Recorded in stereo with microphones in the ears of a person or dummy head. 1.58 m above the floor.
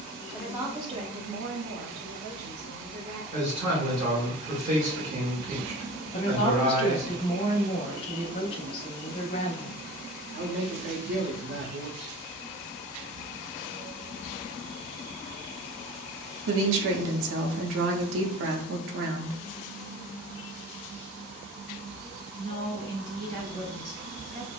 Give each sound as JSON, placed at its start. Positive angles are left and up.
{"t": 0.3, "sound": "a woman speaking", "side_deg": -10, "distance_m": 0.8}
{"t": 3.3, "sound": "a man speaking", "side_deg": -40, "distance_m": 1.2}
{"t": 6.1, "sound": "a woman speaking", "side_deg": 30, "distance_m": 0.7}
{"t": 10.3, "sound": "a man speaking", "side_deg": -75, "distance_m": 0.7}
{"t": 16.5, "sound": "a woman speaking", "side_deg": -80, "distance_m": 0.6}
{"t": 22.4, "sound": "a woman speaking", "side_deg": -55, "distance_m": 1.6}